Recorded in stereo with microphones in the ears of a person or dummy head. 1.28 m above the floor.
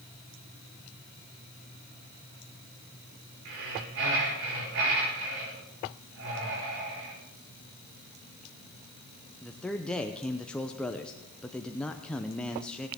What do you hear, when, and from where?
3.5 s breathing: 70° right (ahead or behind), 5.5 m
9.4 s a man speaking: 10° left (ahead or behind), 0.8 m